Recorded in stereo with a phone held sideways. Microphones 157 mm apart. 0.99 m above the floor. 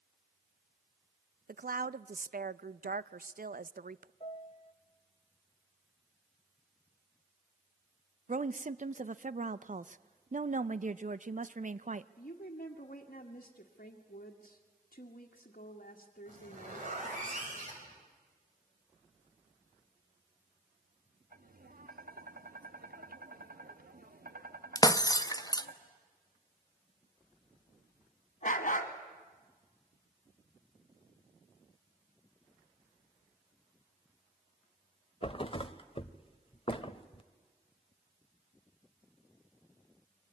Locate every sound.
1.5 s a woman speaking: 65° right (ahead or behind), 0.5 m
4.2 s a piano: 50° left (ahead or behind), 1.2 m
8.3 s a woman speaking: 55° right (ahead or behind), 0.6 m
12.2 s a woman speaking: 65° left (ahead or behind), 1.7 m
16.3 s a zipper: 55° right (ahead or behind), 6 m
21.3 s tapping: 70° right (ahead or behind), 0.9 m
24.8 s breaking glass: 25° left (ahead or behind), 0.6 m
28.4 s a dog barking: 55° left (ahead or behind), 2 m
35.2 s a thud: 35° left (ahead or behind), 0.9 m